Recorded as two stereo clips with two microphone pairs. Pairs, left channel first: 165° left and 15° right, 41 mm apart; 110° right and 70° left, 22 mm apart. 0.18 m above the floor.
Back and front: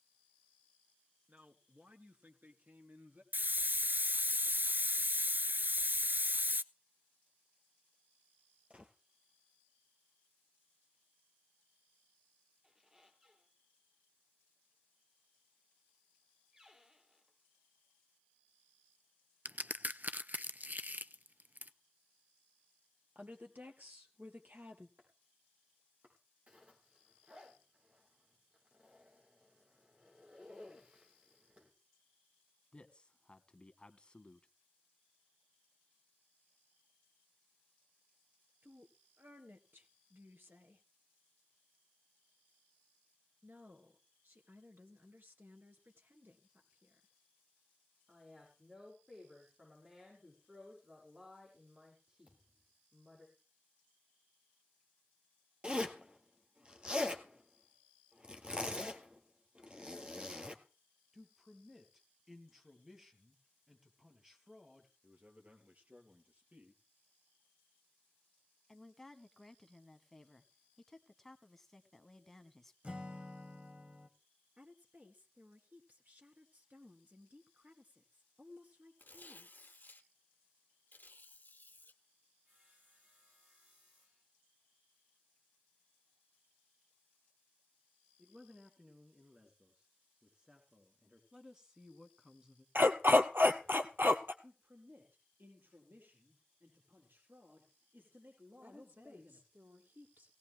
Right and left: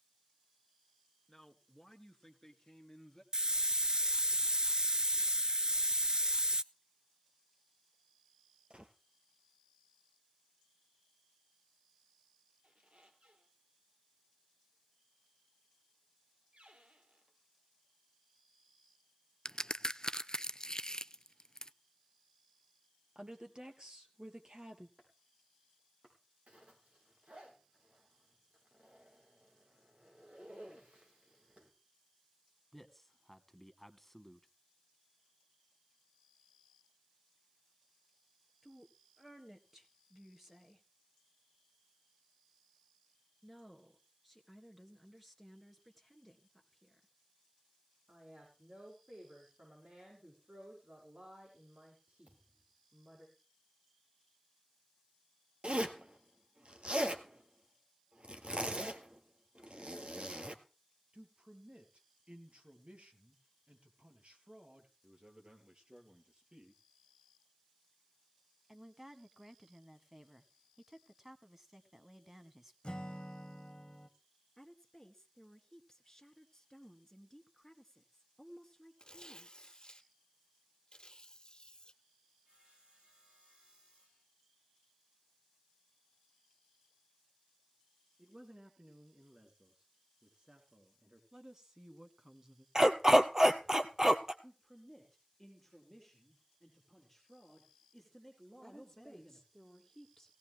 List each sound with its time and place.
1.3 s a man speaking: 40° right, 2.5 m
3.3 s a hiss: 20° left, 0.5 m
8.7 s a gunshot: 45° left, 1.9 m
12.6 s a squeak: 60° left, 3 m
19.4 s a crack: 55° right, 0.5 m
23.1 s a woman speaking: 25° left, 3 m
25.0 s chopping: 25° left, 6.5 m
26.5 s a zipper: 40° left, 6.5 m
32.7 s a man speaking: 170° left, 1.1 m
38.6 s a woman speaking: 5° right, 3.5 m
43.4 s a woman speaking: 15° right, 3 m
48.1 s a woman speaking: 55° left, 7.5 m
52.3 s a thud: 50° left, 9 m
55.6 s a zipper: 50° left, 2 m
61.1 s a man speaking: 65° left, 4 m
65.0 s a man speaking: 30° left, 3.5 m
68.7 s a woman speaking: 90° left, 1.1 m
72.8 s a guitar: 70° right, 2 m
74.6 s a woman speaking: 40° right, 2.5 m
79.0 s tearing paper: 160° right, 1.3 m
82.5 s sawing: 35° left, 9 m
88.2 s a man speaking: 45° left, 2.5 m
91.3 s a woman speaking: 45° left, 1.6 m
92.8 s a dog barking: 5° left, 1.6 m
94.4 s a man speaking: 30° right, 5.5 m
98.6 s a woman speaking: 40° right, 4.5 m